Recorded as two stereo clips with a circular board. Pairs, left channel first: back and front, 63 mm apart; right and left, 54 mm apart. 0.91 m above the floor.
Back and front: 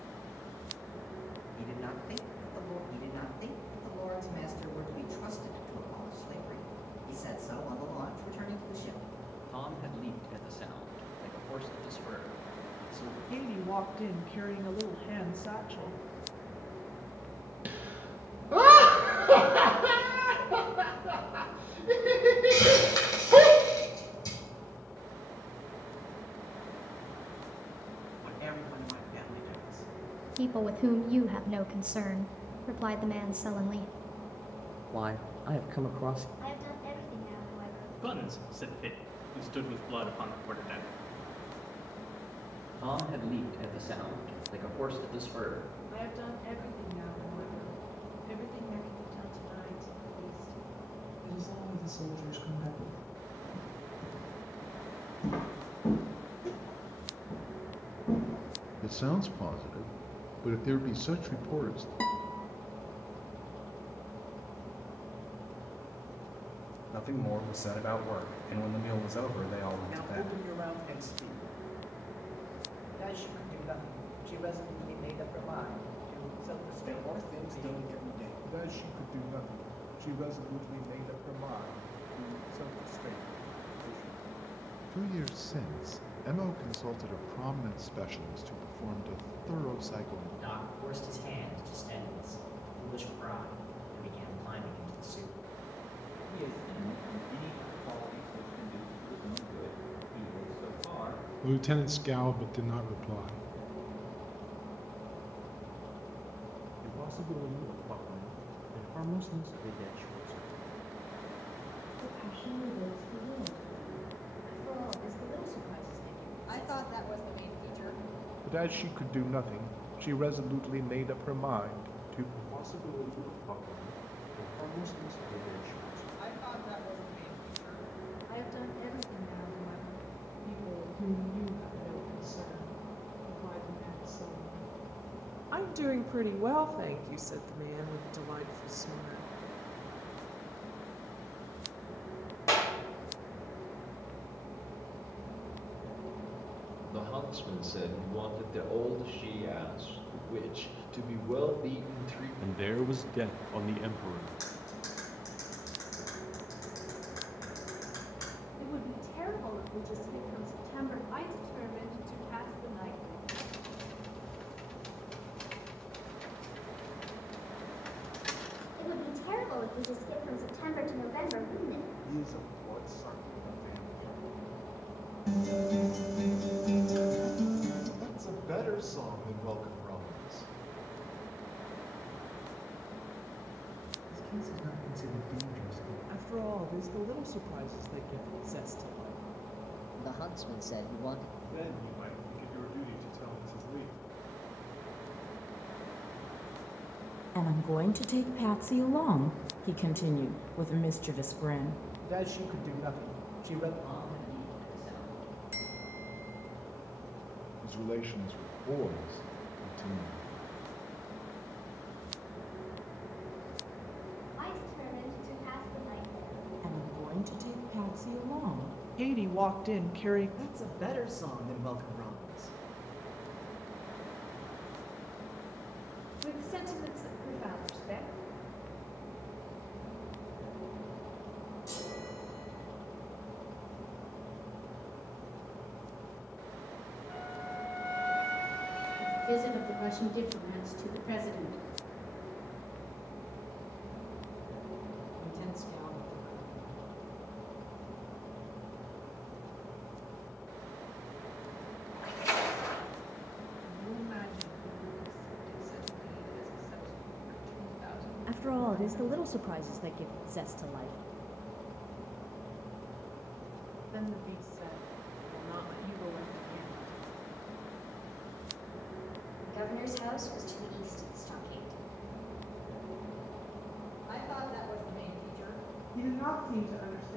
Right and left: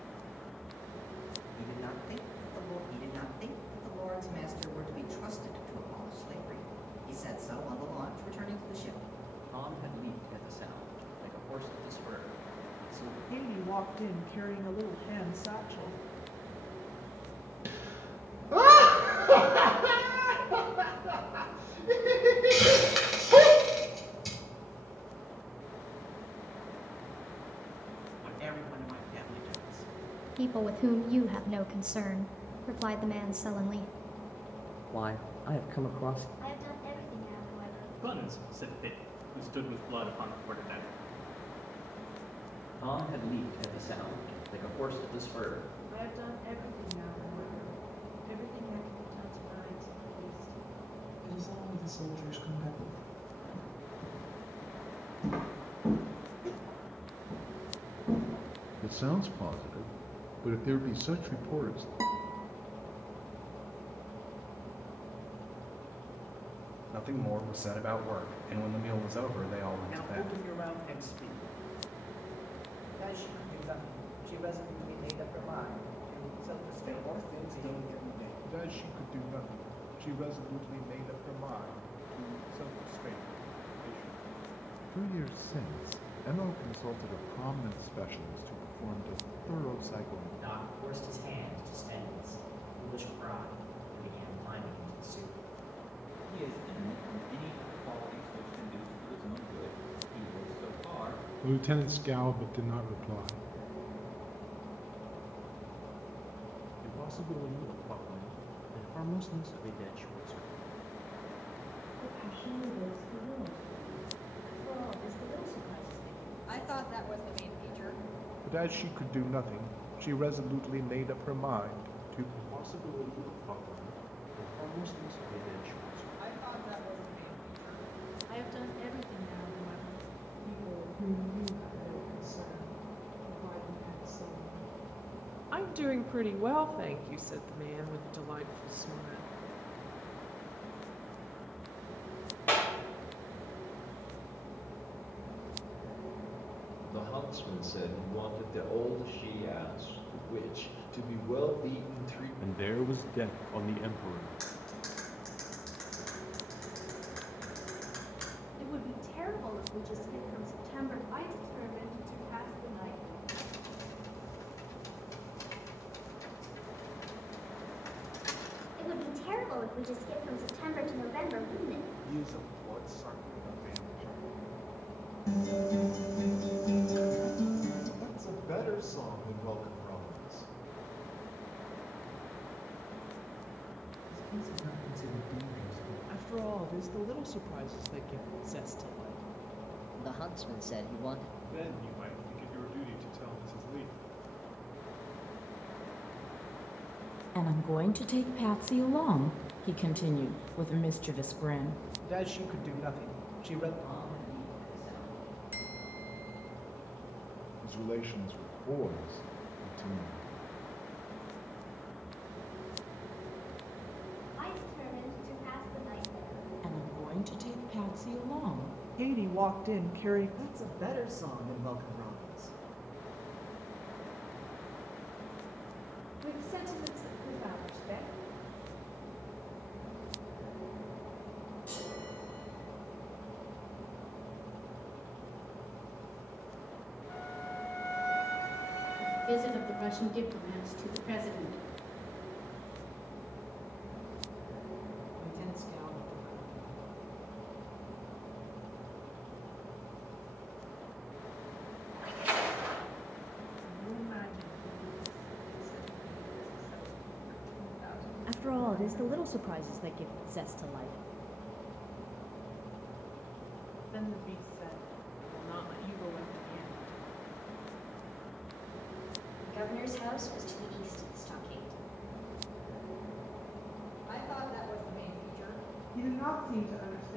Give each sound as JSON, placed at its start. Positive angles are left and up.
{"t": 1.6, "sound": "a man speaking", "azimuth_deg": -110, "distance_m": 1.9}
{"t": 2.9, "sound": "a man speaking", "azimuth_deg": 170, "distance_m": 3.5}
{"t": 9.5, "sound": "a man speaking", "azimuth_deg": 105, "distance_m": 1.6}
{"t": 13.3, "sound": "a woman speaking", "azimuth_deg": -115, "distance_m": 1.1}
{"t": 17.6, "sound": "laughter", "azimuth_deg": 60, "distance_m": 1.2}
{"t": 22.5, "sound": "a hiss", "azimuth_deg": 180, "distance_m": 3.5}
{"t": 28.2, "sound": "a woman speaking", "azimuth_deg": 170, "distance_m": 4.0}
{"t": 30.4, "sound": "a woman speaking", "azimuth_deg": 40, "distance_m": 0.6}
{"t": 34.9, "sound": "a man speaking", "azimuth_deg": -60, "distance_m": 0.7}
{"t": 36.4, "sound": "a woman speaking", "azimuth_deg": -130, "distance_m": 2.5}
{"t": 38.0, "sound": "a man speaking", "azimuth_deg": 85, "distance_m": 1.7}
{"t": 42.8, "sound": "a man speaking", "azimuth_deg": -70, "distance_m": 1.8}
{"t": 45.9, "sound": "a woman speaking", "azimuth_deg": 130, "distance_m": 4.0}
{"t": 51.2, "sound": "a woman speaking", "azimuth_deg": 180, "distance_m": 5.5}
{"t": 52.8, "sound": "footsteps", "azimuth_deg": -125, "distance_m": 2.5}
{"t": 58.8, "sound": "a man speaking", "azimuth_deg": 120, "distance_m": 0.7}
{"t": 62.0, "sound": "a guitar", "azimuth_deg": 110, "distance_m": 0.8}
{"t": 66.9, "sound": "a man speaking", "azimuth_deg": 150, "distance_m": 1.4}
{"t": 69.9, "sound": "a man speaking", "azimuth_deg": -40, "distance_m": 2.0}
{"t": 72.9, "sound": "a man speaking", "azimuth_deg": 125, "distance_m": 3.0}
{"t": 76.8, "sound": "a man speaking", "azimuth_deg": -90, "distance_m": 2.0}
{"t": 78.5, "sound": "a man speaking", "azimuth_deg": 25, "distance_m": 1.4}
{"t": 84.9, "sound": "a man speaking", "azimuth_deg": -85, "distance_m": 0.6}
{"t": 90.4, "sound": "a man speaking", "azimuth_deg": 135, "distance_m": 5.0}
{"t": 96.1, "sound": "a man speaking", "azimuth_deg": -170, "distance_m": 1.4}
{"t": 101.4, "sound": "a man speaking", "azimuth_deg": 95, "distance_m": 0.5}
{"t": 106.8, "sound": "a man speaking", "azimuth_deg": -25, "distance_m": 0.8}
{"t": 112.0, "sound": "a woman speaking", "azimuth_deg": 160, "distance_m": 3.5}
{"t": 114.5, "sound": "a woman speaking", "azimuth_deg": -130, "distance_m": 4.0}
{"t": 116.5, "sound": "a woman speaking", "azimuth_deg": -155, "distance_m": 1.1}
{"t": 118.5, "sound": "a man speaking", "azimuth_deg": 55, "distance_m": 0.6}
{"t": 122.3, "sound": "a man speaking", "azimuth_deg": 150, "distance_m": 2.0}
{"t": 126.2, "sound": "a woman speaking", "azimuth_deg": 135, "distance_m": 4.0}
{"t": 128.3, "sound": "a woman speaking", "azimuth_deg": 180, "distance_m": 0.9}
{"t": 130.4, "sound": "a woman speaking", "azimuth_deg": 95, "distance_m": 1.3}
{"t": 135.5, "sound": "a woman speaking", "azimuth_deg": 30, "distance_m": 0.7}
{"t": 142.5, "sound": "a clap", "azimuth_deg": -145, "distance_m": 4.5}
{"t": 146.8, "sound": "a man speaking", "azimuth_deg": -70, "distance_m": 2.0}
{"t": 152.4, "sound": "a man speaking", "azimuth_deg": -75, "distance_m": 0.5}
{"t": 154.4, "sound": "cutlery clinking", "azimuth_deg": -165, "distance_m": 4.5}
{"t": 158.6, "sound": "a woman speaking", "azimuth_deg": -175, "distance_m": 2.5}
{"t": 161.1, "sound": "a woman speaking", "azimuth_deg": 115, "distance_m": 3.5}
{"t": 163.3, "sound": "a crack", "azimuth_deg": -105, "distance_m": 1.0}
{"t": 168.8, "sound": "a woman speaking", "azimuth_deg": 165, "distance_m": 2.5}
{"t": 172.1, "sound": "a man speaking", "azimuth_deg": 170, "distance_m": 1.2}
{"t": 175.3, "sound": "a guitar", "azimuth_deg": -90, "distance_m": 3.0}
{"t": 178.0, "sound": "a man speaking", "azimuth_deg": -85, "distance_m": 2.5}
{"t": 184.1, "sound": "a man speaking", "azimuth_deg": -95, "distance_m": 3.5}
{"t": 186.1, "sound": "a woman speaking", "azimuth_deg": 5, "distance_m": 0.9}
{"t": 190.0, "sound": "a man speaking", "azimuth_deg": -165, "distance_m": 0.6}
{"t": 191.4, "sound": "a man speaking", "azimuth_deg": 165, "distance_m": 1.9}
{"t": 197.3, "sound": "a woman speaking", "azimuth_deg": -140, "distance_m": 0.7}
{"t": 202.0, "sound": "a man speaking", "azimuth_deg": 10, "distance_m": 1.2}
{"t": 203.8, "sound": "a man speaking", "azimuth_deg": -125, "distance_m": 3.5}
{"t": 205.5, "sound": "a bell", "azimuth_deg": 45, "distance_m": 1.8}
{"t": 207.6, "sound": "a man speaking", "azimuth_deg": -130, "distance_m": 1.0}
{"t": 214.4, "sound": "a woman speaking", "azimuth_deg": -155, "distance_m": 5.0}
{"t": 216.6, "sound": "a woman speaking", "azimuth_deg": -5, "distance_m": 1.0}
{"t": 219.0, "sound": "a woman speaking", "azimuth_deg": 90, "distance_m": 0.6}
{"t": 220.4, "sound": "a man speaking", "azimuth_deg": 90, "distance_m": 1.2}
{"t": 226.2, "sound": "a woman speaking", "azimuth_deg": 80, "distance_m": 1.8}
{"t": 231.7, "sound": "a chime", "azimuth_deg": -155, "distance_m": 5.0}
{"t": 237.1, "sound": "a flute", "azimuth_deg": -110, "distance_m": 1.9}
{"t": 239.0, "sound": "a woman speaking", "azimuth_deg": 165, "distance_m": 4.0}
{"t": 245.2, "sound": "a man speaking", "azimuth_deg": 140, "distance_m": 4.0}
{"t": 251.9, "sound": "a splash", "azimuth_deg": 150, "distance_m": 6.0}
{"t": 253.6, "sound": "a woman speaking", "azimuth_deg": -90, "distance_m": 3.5}
{"t": 258.3, "sound": "a woman speaking", "azimuth_deg": 45, "distance_m": 0.5}
{"t": 263.9, "sound": "a woman speaking", "azimuth_deg": -40, "distance_m": 1.1}
{"t": 269.5, "sound": "a woman speaking", "azimuth_deg": -165, "distance_m": 3.5}
{"t": 274.1, "sound": "a woman speaking", "azimuth_deg": -145, "distance_m": 2.5}
{"t": 275.9, "sound": "a woman speaking", "azimuth_deg": -150, "distance_m": 2.0}